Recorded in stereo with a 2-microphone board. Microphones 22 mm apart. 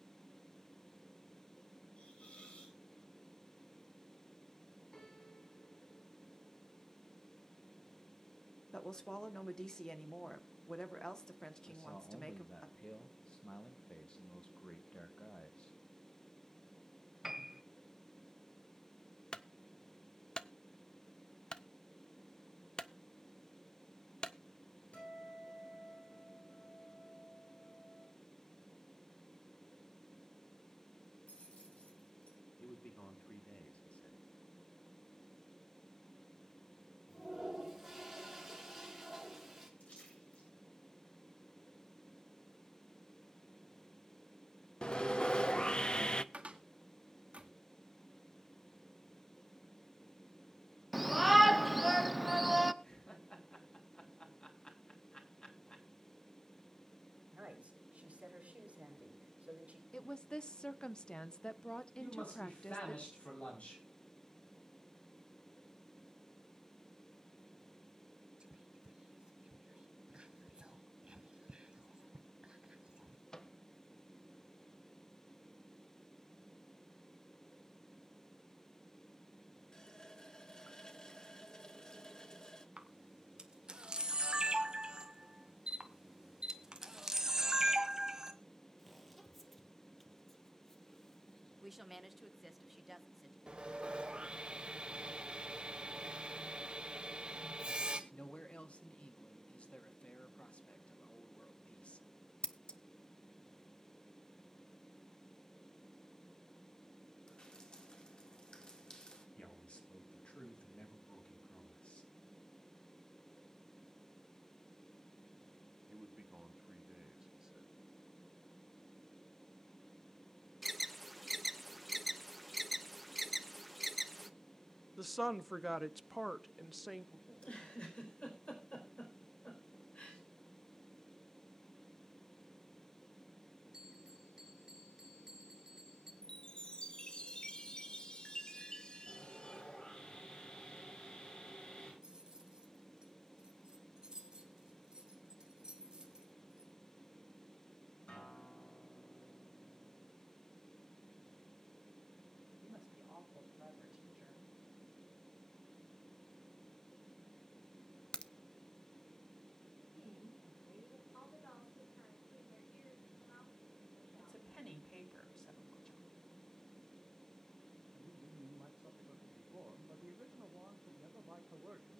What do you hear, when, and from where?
2.0 s a hiss: 70° left (ahead or behind), 4.5 m
4.9 s a piano: 25° left (ahead or behind), 4.5 m
8.7 s a woman speaking: 35° left (ahead or behind), 1.3 m
11.7 s a man speaking: 50° left (ahead or behind), 0.8 m
17.2 s a piano: 15° right (ahead or behind), 1.7 m
19.3 s a clunk: 30° left (ahead or behind), 0.6 m
24.9 s a guitar: 70° left (ahead or behind), 7.5 m
31.3 s keys jangling: 80° left, 5 m
32.6 s a man speaking: 55° left (ahead or behind), 1.4 m
37.1 s a toilet flushing: 5° left (ahead or behind), 5.5 m
39.8 s a splash: 90° left, 8.5 m
44.8 s sawing: 35° left (ahead or behind), 0.5 m
46.3 s a cupboard door: 70° right (ahead or behind), 1.9 m
50.9 s a shout: 5° left (ahead or behind), 0.8 m
52.8 s laughter: 30° left (ahead or behind), 3 m
57.3 s a woman speaking: 70° right (ahead or behind), 4.5 m
59.9 s a woman speaking: 35° left (ahead or behind), 0.7 m
62.0 s a man speaking: 85° left, 4.5 m
68.4 s whispering: 40° right (ahead or behind), 0.6 m
73.3 s a microwave: 25° left (ahead or behind), 0.6 m
79.7 s a running tap: 30° left (ahead or behind), 1.1 m
82.8 s a camera shutter: 35° right (ahead or behind), 1.8 m
85.8 s a camera shutter: 15° right (ahead or behind), 1.6 m
88.8 s footsteps: centre (ahead or behind), 1.7 m; by 91.5 s 20° left (ahead or behind), 2.5 m
91.6 s a woman speaking: centre (ahead or behind), 1.1 m
93.5 s sawing: 50° right (ahead or behind), 1.9 m
98.1 s a man speaking: 70° left (ahead or behind), 1.2 m
102.4 s scissors: 45° left (ahead or behind), 0.8 m
107.3 s dripping: 35° left (ahead or behind), 1.9 m
109.4 s a man speaking: 60° left (ahead or behind), 3 m
115.9 s a man speaking: 15° right (ahead or behind), 1.0 m
120.6 s an alarm: centre (ahead or behind), 0.8 m
125.0 s a woman speaking: 5° left (ahead or behind), 0.7 m
127.3 s a giggle: 60° left (ahead or behind), 4.5 m
133.7 s a bell: 25° right (ahead or behind), 4.5 m
136.2 s a chime: 45° left (ahead or behind), 0.9 m
139.1 s sawing: 40° left (ahead or behind), 8.5 m
142.0 s keys jangling: 30° right (ahead or behind), 5.5 m
148.1 s a guitar: 60° left (ahead or behind), 8.5 m
152.6 s a woman speaking: 5° left (ahead or behind), 6 m
158.1 s a crack: 45° left (ahead or behind), 0.7 m
159.8 s a woman speaking: 30° left (ahead or behind), 6 m
161.1 s a woman speaking: 85° left, 7 m
164.2 s a woman speaking: 20° left (ahead or behind), 3.5 m
167.9 s a man speaking: 40° right (ahead or behind), 1.0 m